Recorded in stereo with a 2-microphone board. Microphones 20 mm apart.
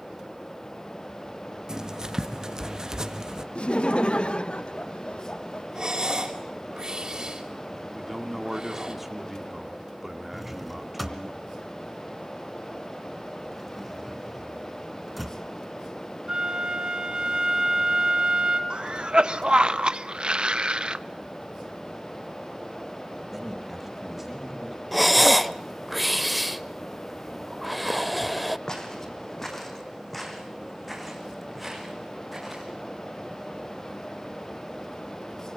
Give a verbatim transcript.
We don't know our distance from the depot, but imagine about twenty miles.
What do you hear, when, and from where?
1.7 s writing: 35° right (ahead or behind), 1.6 m
3.5 s laughter: 65° left (ahead or behind), 0.5 m
5.8 s breathing: 40° right (ahead or behind), 4 m
8.0 s a man speaking: 15° right (ahead or behind), 1.8 m
10.3 s a drawer: 5° right (ahead or behind), 2.5 m
16.3 s a flute: 50° right (ahead or behind), 3 m
18.7 s a cough: 60° right (ahead or behind), 0.7 m
23.3 s a man speaking: centre (ahead or behind), 4.5 m
24.9 s breathing: 5° right (ahead or behind), 0.7 m
28.7 s footsteps: 30° left (ahead or behind), 3 m; by 32.7 s 10° right (ahead or behind), 6 m